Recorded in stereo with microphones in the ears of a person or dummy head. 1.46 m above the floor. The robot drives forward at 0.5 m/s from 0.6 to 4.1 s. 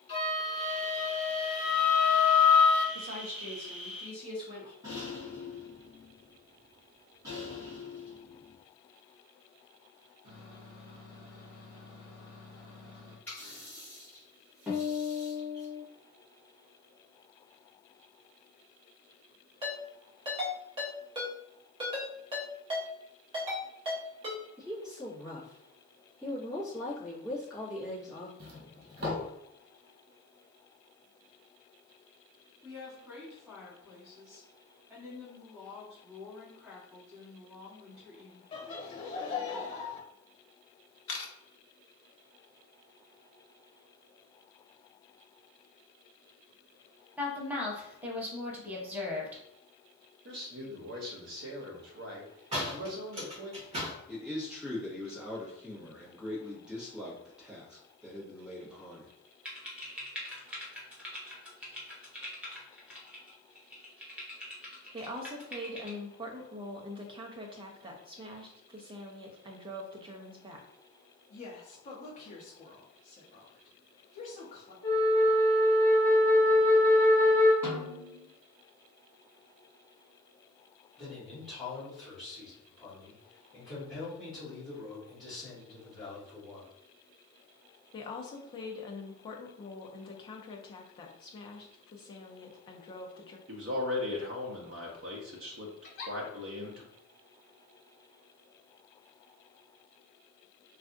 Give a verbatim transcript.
Besides Jason, Theseus went... He was so rough. He would most likely whisk all the eggs off. We have great fireplaces, and in them the logs roar and crackle during the long winter evening. About the mouth, there was more to be observed. Chris knew the voice of the sailor was right, and was on the point. It is true that he was out of humor and greatly disliked the task that had been laid upon him. They also played an important role in the counterattack that smashed the salient and drove the Germans back. Yes, but look here, Squirrel, said Robert. You're so clever. Then an intolerable thirst seized upon me and compelled me to leave the road and descend into the valley for water. They also played an important role in the counterattack that smashed the salient and drove the Germans. He was already at home in my place. It slipped quietly into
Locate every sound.
0.1 s a flute: 30° left (ahead or behind), 1.9 m; by 2.9 s 50° left (ahead or behind), 1.2 m
3.0 s a woman speaking: 50° right (ahead or behind), 0.6 m; by 4.7 s 25° right (ahead or behind), 1.1 m
4.8 s a rattle: 20° right (ahead or behind), 1.2 m
10.2 s a microwave: 45° right (ahead or behind), 1.3 m
13.3 s a running tap: 10° left (ahead or behind), 1.8 m
14.7 s a guitar: 5° right (ahead or behind), 1.1 m
19.6 s a ringtone: 25° right (ahead or behind), 0.6 m
24.6 s a woman speaking: centre (ahead or behind), 1.5 m
28.4 s a doorbell: 55° right (ahead or behind), 1.0 m
32.6 s a woman speaking: 5° right (ahead or behind), 2.0 m
38.5 s laughter: 30° left (ahead or behind), 0.5 m
41.1 s a camera shutter: 60° left (ahead or behind), 0.6 m
47.2 s a woman speaking: 10° right (ahead or behind), 0.6 m
50.2 s a man speaking: 60° right (ahead or behind), 0.9 m
52.5 s a door slam: 35° right (ahead or behind), 1.1 m
54.1 s a man speaking: 5° right (ahead or behind), 1.3 m
59.5 s typing on a keyboard: 5° right (ahead or behind), 0.6 m
64.9 s a woman speaking: 25° right (ahead or behind), 0.6 m
71.3 s a woman speaking: 40° left (ahead or behind), 1.3 m
74.8 s a flute: 25° left (ahead or behind), 1.3 m
77.6 s a snare drum: 15° left (ahead or behind), 1.8 m
81.0 s a man speaking: 5° left (ahead or behind), 2.0 m
87.9 s a woman speaking: 30° left (ahead or behind), 0.5 m
93.5 s a man speaking: 55° right (ahead or behind), 0.6 m
95.8 s a giggle: 70° left (ahead or behind), 1.0 m